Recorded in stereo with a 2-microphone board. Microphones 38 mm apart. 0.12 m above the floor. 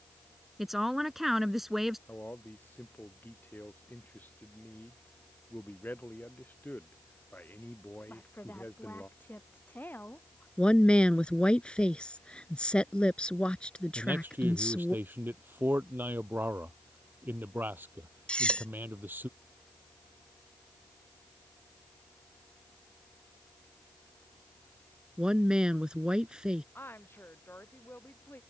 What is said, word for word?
It's all on account of this way of... How all these simple details interested me will be readily understood by any boy who has been lost. Tail. One man with white face and set lips watched the, the track next year and he was stationed at Fort Niobrara in Nebraska in command of the Sioux. One man with white face. I'm sure Dorothy will be pleased.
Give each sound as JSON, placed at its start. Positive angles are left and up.
{"t": 0.6, "sound": "a woman speaking", "side_deg": -5}
{"t": 2.1, "sound": "a man speaking", "side_deg": 55}
{"t": 8.1, "sound": "a woman speaking", "side_deg": 60}
{"t": 10.6, "sound": "a woman speaking", "side_deg": 25}
{"t": 13.9, "sound": "a man speaking", "side_deg": -65}
{"t": 18.3, "sound": "cutlery clinking", "side_deg": 30}
{"t": 25.2, "sound": "a woman speaking", "side_deg": -20}
{"t": 26.8, "sound": "a woman speaking", "side_deg": 85}